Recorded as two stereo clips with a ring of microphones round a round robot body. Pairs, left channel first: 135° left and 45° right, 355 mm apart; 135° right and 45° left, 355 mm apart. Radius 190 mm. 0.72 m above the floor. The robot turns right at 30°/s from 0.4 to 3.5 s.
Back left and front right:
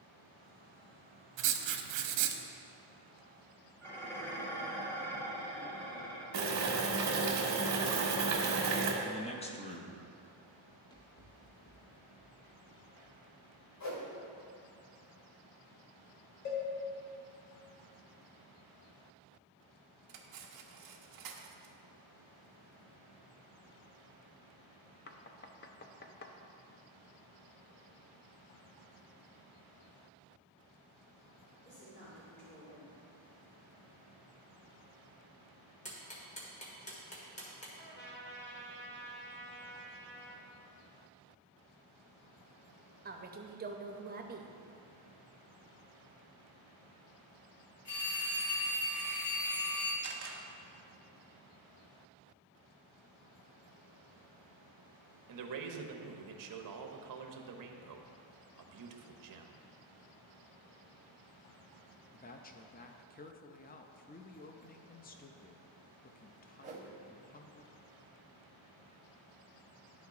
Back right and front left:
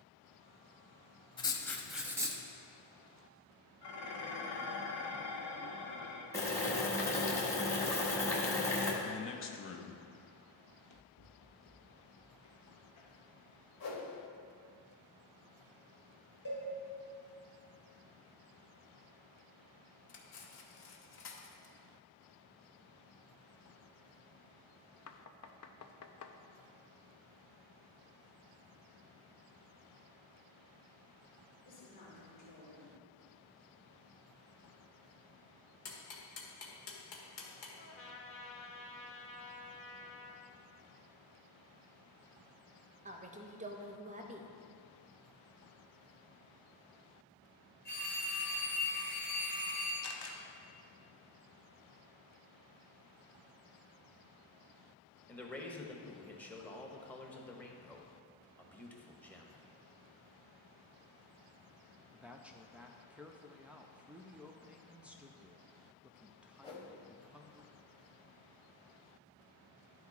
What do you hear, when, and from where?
1.4 s writing: 60° right, 0.7 m; by 2.4 s 30° right, 0.7 m
3.8 s dishes clattering: 140° right, 1.6 m
6.3 s boiling: 55° right, 1.4 m
9.0 s a man speaking: 160° right, 0.9 m
10.7 s running footsteps: 140° right, 1.1 m; by 13.7 s 175° left, 3 m
13.8 s a whoosh: 175° left, 1.5 m
16.4 s a cowbell: 105° left, 2.5 m
20.1 s cutlery clinking: 80° right, 0.9 m
25.1 s knocking: 170° right, 0.6 m
31.6 s a woman speaking: 165° right, 2.5 m
35.9 s ticking: 155° right, 1.6 m
37.8 s a trumpet: 175° right, 1.6 m
43.0 s a woman speaking: 5° right, 0.8 m
47.9 s a phone ringing: 160° left, 2 m
50.0 s a camera shutter: 95° right, 0.8 m
55.3 s a man speaking: 50° right, 0.9 m
62.1 s a woman speaking: 125° left, 0.6 m
66.6 s a whoosh: 80° right, 0.5 m